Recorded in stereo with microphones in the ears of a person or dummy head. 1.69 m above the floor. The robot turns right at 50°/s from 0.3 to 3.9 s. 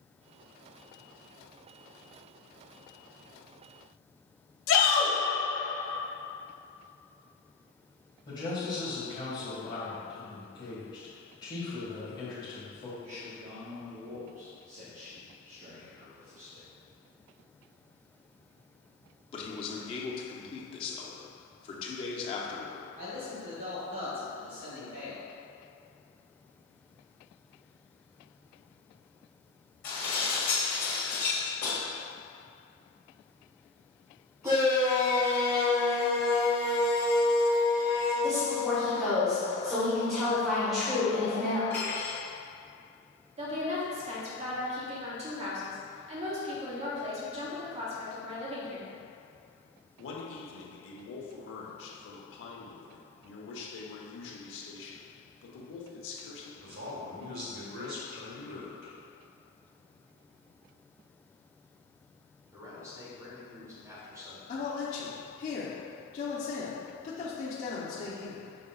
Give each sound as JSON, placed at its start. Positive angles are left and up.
{"t": 4.7, "sound": "a shout", "side_deg": 80, "distance_m": 1.3}
{"t": 8.2, "sound": "a man speaking", "side_deg": 30, "distance_m": 1.6}
{"t": 13.0, "sound": "a man speaking", "side_deg": -35, "distance_m": 0.5}
{"t": 19.3, "sound": "a man speaking", "side_deg": 30, "distance_m": 0.8}
{"t": 23.0, "sound": "a man speaking", "side_deg": -45, "distance_m": 1.3}
{"t": 29.8, "sound": "dishes clattering", "side_deg": 55, "distance_m": 1.9}
{"t": 34.4, "sound": "a shout", "side_deg": -15, "distance_m": 1.0}
{"t": 38.2, "sound": "a woman speaking", "side_deg": 0, "distance_m": 1.3}
{"t": 41.7, "sound": "cutlery clinking", "side_deg": 15, "distance_m": 1.9}
{"t": 43.4, "sound": "a woman speaking", "side_deg": -35, "distance_m": 0.7}
{"t": 50.0, "sound": "a man speaking", "side_deg": 75, "distance_m": 1.0}
{"t": 56.6, "sound": "a man speaking", "side_deg": -75, "distance_m": 1.9}
{"t": 62.5, "sound": "a man speaking", "side_deg": -15, "distance_m": 1.5}
{"t": 64.5, "sound": "a man speaking", "side_deg": 40, "distance_m": 0.7}